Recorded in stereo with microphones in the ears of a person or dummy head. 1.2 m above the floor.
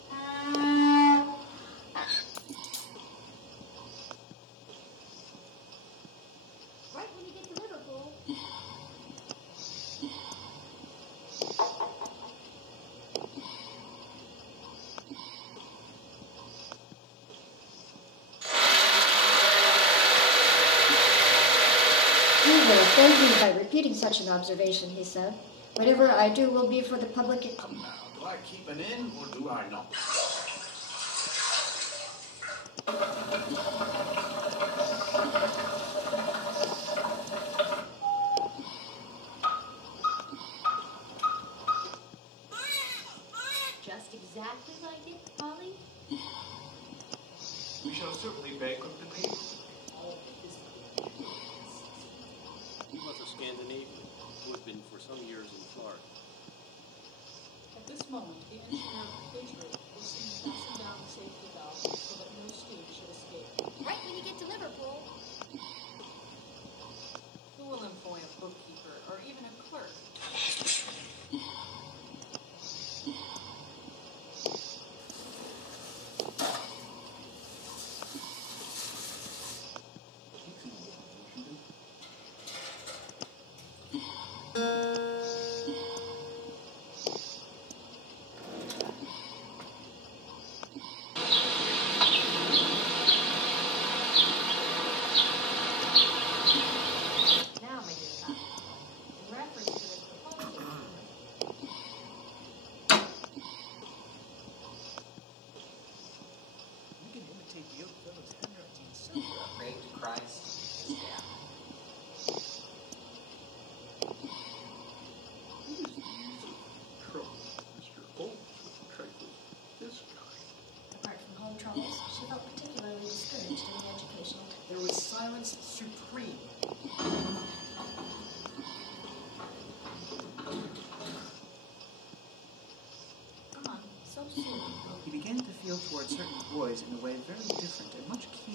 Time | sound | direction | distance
0.1 | a shout | 60° left (ahead or behind) | 3 m
2.4 | a dropped coin | 70° left (ahead or behind) | 3.5 m
6.9 | a woman speaking | 25° left (ahead or behind) | 1.5 m
11.6 | tapping | 65° left (ahead or behind) | 0.9 m
18.4 | a scream | 25° right (ahead or behind) | 2.0 m
22.4 | a woman speaking | 55° left (ahead or behind) | 0.9 m
27.6 | a man speaking | 20° left (ahead or behind) | 2 m
29.9 | a splash | 55° left (ahead or behind) | 4 m
32.9 | boiling | 35° left (ahead or behind) | 2.5 m
38.0 | an alarm | 35° left (ahead or behind) | 3.5 m
42.5 | a baby crying | 10° left (ahead or behind) | 1.9 m
43.8 | a woman speaking | 25° right (ahead or behind) | 1.8 m
47.8 | a man speaking | 10° right (ahead or behind) | 2.5 m
49.7 | a man speaking | 85° left | 2 m
52.9 | a man speaking | 55° left (ahead or behind) | 0.8 m
57.8 | a woman speaking | 20° left (ahead or behind) | 2 m
63.8 | a woman speaking | 50° left (ahead or behind) | 0.9 m
67.6 | a woman speaking | 45° left (ahead or behind) | 1.9 m
70.2 | a sneeze | 35° left (ahead or behind) | 0.6 m
75.0 | tearing paper | 65° left (ahead or behind) | 3 m
80.5 | a man speaking | 30° right (ahead or behind) | 1.5 m
82.0 | cutlery clinking | 30° left (ahead or behind) | 2 m
84.5 | a guitar | 60° left (ahead or behind) | 2.5 m
88.3 | a drawer | 15° right (ahead or behind) | 1.5 m
91.2 | a bird | centre (ahead or behind) | 0.9 m
97.6 | a woman speaking | 10° right (ahead or behind) | 2.5 m
100.4 | throat clearing | 65° right (ahead or behind) | 0.7 m
102.9 | a door slam | 65° left (ahead or behind) | 0.8 m
107.0 | a man speaking | 10° right (ahead or behind) | 0.6 m
109.6 | a man speaking | 10° left (ahead or behind) | 3 m
115.7 | a man speaking | 45° right (ahead or behind) | 1.3 m
120.9 | a woman speaking | 70° left (ahead or behind) | 3.5 m
124.7 | a man speaking | 70° left (ahead or behind) | 3 m
127.0 | a sliding door | 25° left (ahead or behind) | 1.9 m
133.5 | a woman speaking | 45° left (ahead or behind) | 2 m
135.1 | a man speaking | 65° right (ahead or behind) | 0.8 m